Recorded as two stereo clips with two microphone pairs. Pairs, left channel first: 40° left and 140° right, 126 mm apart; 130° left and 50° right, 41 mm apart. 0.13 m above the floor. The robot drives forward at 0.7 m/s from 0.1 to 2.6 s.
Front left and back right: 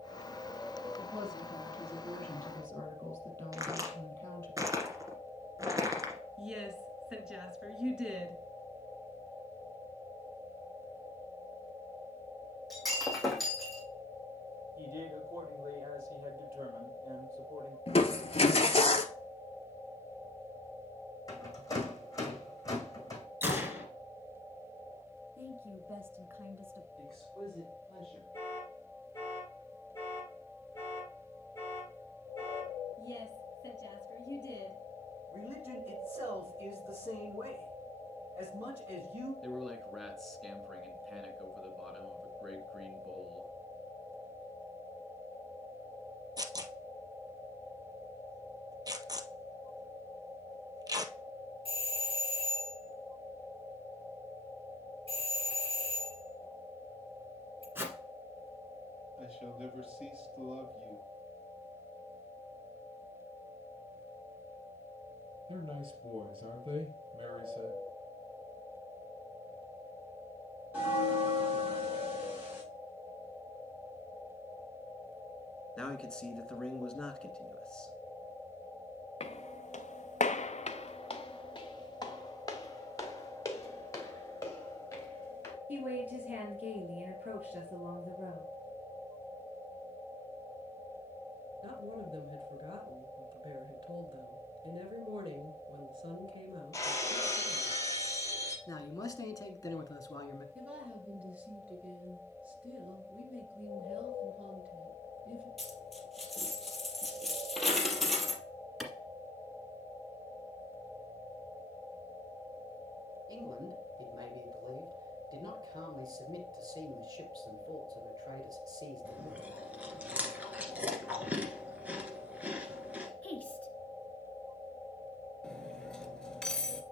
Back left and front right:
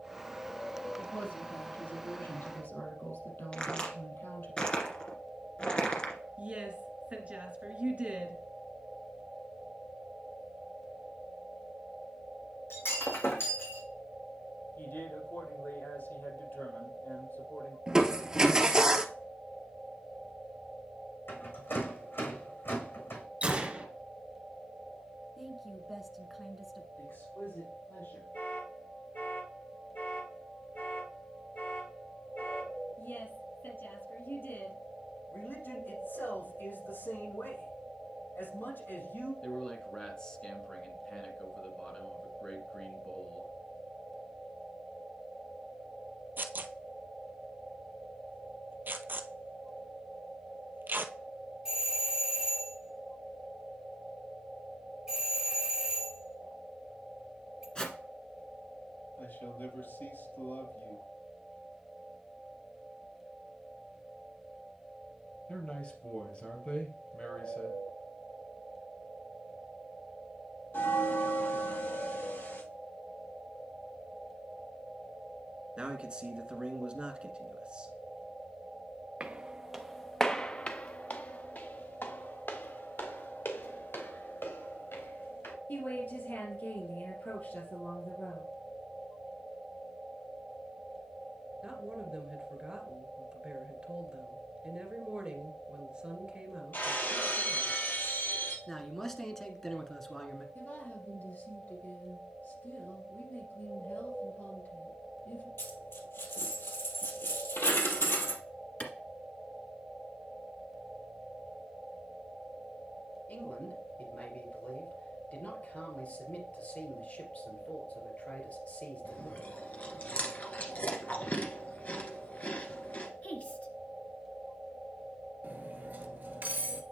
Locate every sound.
1.0 s a woman speaking: 95° left, 4 m; by 4.5 s 115° left, 4.5 m
3.5 s a crack: 175° left, 2.0 m
6.4 s a woman speaking: 55° right, 2.0 m
12.7 s breaking glass: 130° left, 2.5 m
14.8 s a man speaking: 150° left, 4 m
17.9 s crushing: 20° left, 0.9 m
21.3 s a rattle: 105° left, 2 m
23.4 s a gunshot: 80° right, 2 m
25.4 s a woman speaking: 135° right, 1.1 m
27.0 s a woman speaking: 130° left, 3.5 m
28.3 s an alarm: 105° left, 2.5 m
33.0 s a woman speaking: 105° left, 3 m
35.3 s a man speaking: 145° left, 5 m
39.4 s a man speaking: 125° left, 1.6 m
46.4 s tearing paper: 85° right, 0.6 m
51.6 s a doorbell: 120° right, 3 m
57.8 s a whoosh: 170° left, 1.6 m
59.2 s a man speaking: 145° left, 3.5 m
65.5 s a man speaking: 175° right, 2.5 m
70.7 s a bell: 145° left, 3.5 m
75.8 s a man speaking: 30° right, 1.1 m
79.2 s footsteps: 10° left, 0.7 m; by 85.5 s 110° left, 3 m
85.7 s a woman speaking: 150° left, 2 m
91.6 s a woman speaking: 110° right, 2 m
96.7 s breaking glass: 105° left, 1.4 m
98.7 s a man speaking: 55° left, 1.2 m
100.5 s a woman speaking: 145° left, 2.5 m
105.6 s a dropped coin: 130° left, 1.7 m
108.8 s a clap: 130° left, 1.7 m
113.3 s a man speaking: 170° left, 3 m
119.0 s chewing: 150° left, 1.5 m
123.2 s a woman speaking: 115° left, 1.9 m
125.4 s cutlery clinking: 40° right, 1.3 m